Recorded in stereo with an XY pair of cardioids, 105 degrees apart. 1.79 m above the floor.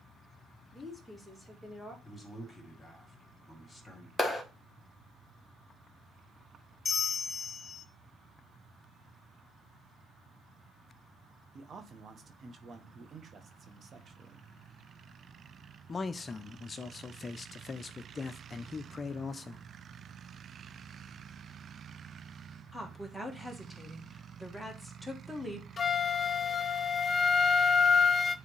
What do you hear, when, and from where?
0.7 s a woman speaking: 5° right, 2.5 m
2.0 s a man speaking: straight ahead, 3 m
4.2 s a clap: 10° left, 1.5 m
6.8 s a bell: 35° left, 1.0 m
11.5 s a man speaking: 45° right, 1.2 m
15.9 s a man speaking: 35° left, 0.5 m
22.7 s a woman speaking: straight ahead, 1.8 m
25.8 s a flute: 35° left, 0.6 m